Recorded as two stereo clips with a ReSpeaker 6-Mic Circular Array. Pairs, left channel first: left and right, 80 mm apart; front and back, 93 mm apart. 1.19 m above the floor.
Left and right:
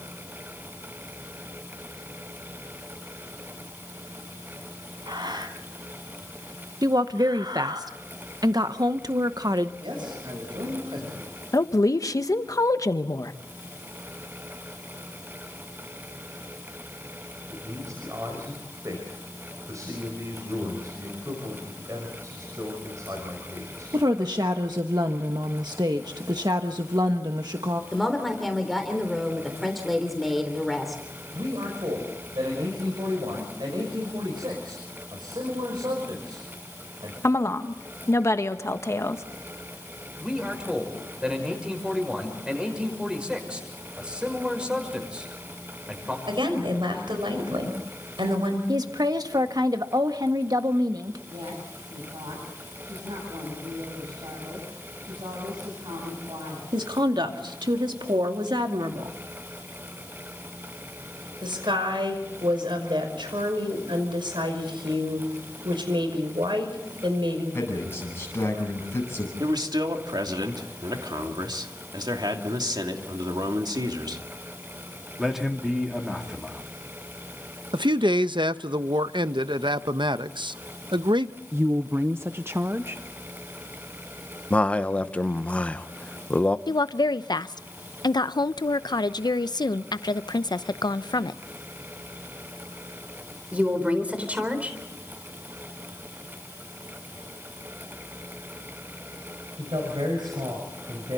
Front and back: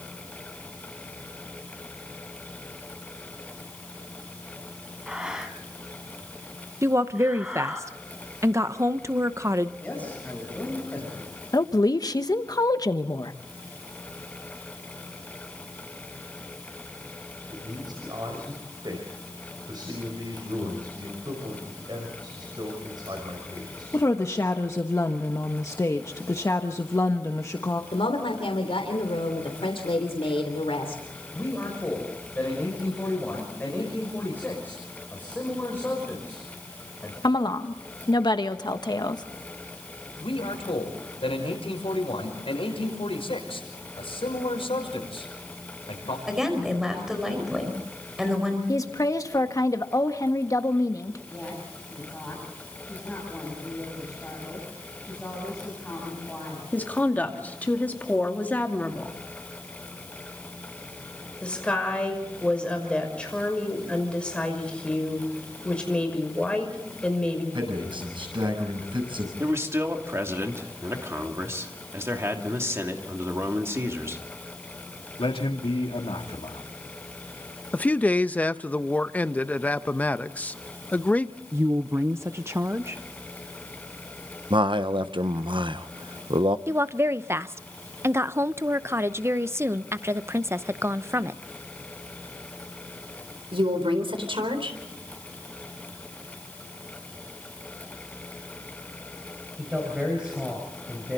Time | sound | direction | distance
5.1 | breathing | 100° right | 2.5 m
6.8 | a woman speaking | 125° right | 0.8 m
9.8 | a man speaking | 75° right | 8 m
11.5 | a woman speaking | 45° left | 1.2 m
17.5 | a man speaking | 140° right | 5.5 m
23.9 | a woman speaking | 55° right | 1.2 m
27.9 | a woman speaking | straight ahead | 3.5 m
31.3 | a man speaking | 70° right | 6 m
37.2 | a woman speaking | 35° left | 1.6 m
40.2 | a man speaking | 10° right | 6 m
46.3 | a woman speaking | 95° right | 5 m
48.7 | a woman speaking | 55° right | 1.5 m
51.3 | a woman speaking | 80° right | 8.5 m
56.7 | a woman speaking | 70° right | 2.5 m
61.4 | a woman speaking | 80° right | 5.5 m
67.5 | a man speaking | 150° left | 9 m
69.4 | a man speaking | 120° right | 2.5 m
75.2 | a man speaking | 5° right | 3 m
77.7 | a man speaking | 75° right | 0.8 m
81.5 | a woman speaking | 130° right | 0.8 m
84.5 | a man speaking | 165° left | 1.0 m
86.7 | a woman speaking | 120° left | 0.7 m
93.5 | a woman speaking | 165° right | 3.5 m
99.6 | a man speaking | 100° right | 5 m